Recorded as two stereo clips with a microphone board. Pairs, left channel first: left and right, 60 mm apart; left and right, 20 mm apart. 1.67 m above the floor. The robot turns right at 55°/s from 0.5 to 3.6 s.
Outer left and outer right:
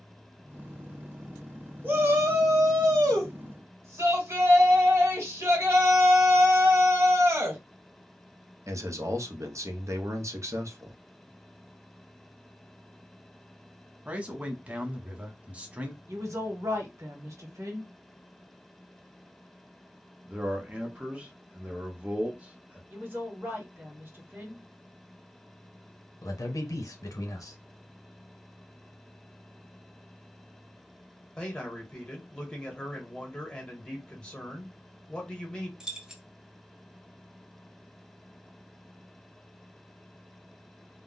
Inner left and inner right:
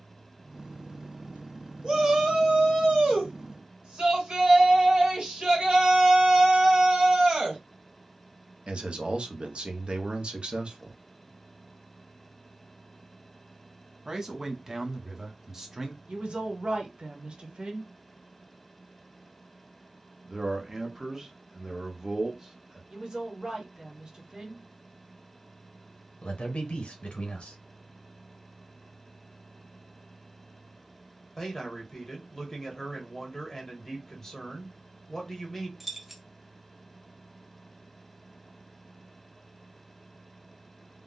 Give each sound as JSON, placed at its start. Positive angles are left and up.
{"t": 1.8, "sound": "a shout", "azimuth_deg": -145, "distance_m": 1.3}
{"t": 8.7, "sound": "a man speaking", "side_deg": -50, "distance_m": 0.7}
{"t": 14.1, "sound": "a man speaking", "side_deg": -25, "distance_m": 0.8}
{"t": 16.1, "sound": "a woman speaking", "side_deg": -60, "distance_m": 1.0}
{"t": 20.2, "sound": "a man speaking", "side_deg": -20, "distance_m": 0.8}
{"t": 22.9, "sound": "a woman speaking", "side_deg": -30, "distance_m": 1.1}
{"t": 26.2, "sound": "a man speaking", "side_deg": 65, "distance_m": 0.8}
{"t": 31.4, "sound": "a man speaking", "side_deg": 15, "distance_m": 1.1}
{"t": 35.8, "sound": "keys jangling", "side_deg": -10, "distance_m": 0.5}